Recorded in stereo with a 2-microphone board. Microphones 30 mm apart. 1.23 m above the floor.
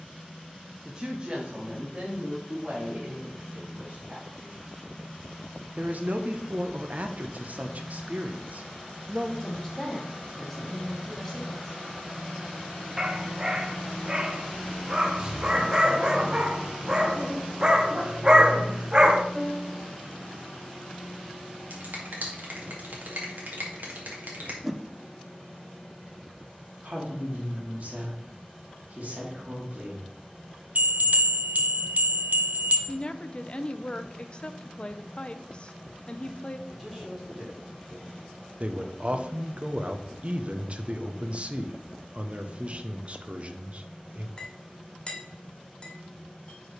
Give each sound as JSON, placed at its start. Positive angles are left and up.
{"t": 0.8, "sound": "a woman speaking", "side_deg": -25, "distance_m": 0.7}
{"t": 5.8, "sound": "a man speaking", "side_deg": -55, "distance_m": 0.8}
{"t": 9.4, "sound": "a woman speaking", "side_deg": 10, "distance_m": 2.5}
{"t": 13.0, "sound": "a dog barking", "side_deg": -30, "distance_m": 0.7}
{"t": 19.3, "sound": "a piano", "side_deg": -5, "distance_m": 1.4}
{"t": 21.7, "sound": "a finger snap", "side_deg": -70, "distance_m": 2.0}
{"t": 24.6, "sound": "a whoosh", "side_deg": -5, "distance_m": 0.6}
{"t": 26.8, "sound": "a woman speaking", "side_deg": -60, "distance_m": 2.5}
{"t": 30.8, "sound": "a bell", "side_deg": -55, "distance_m": 0.8}
{"t": 32.9, "sound": "a woman speaking", "side_deg": 35, "distance_m": 0.6}
{"t": 36.7, "sound": "a man speaking", "side_deg": 0, "distance_m": 4.0}
{"t": 38.6, "sound": "a man speaking", "side_deg": -40, "distance_m": 0.7}
{"t": 44.4, "sound": "a clink", "side_deg": 25, "distance_m": 2.0}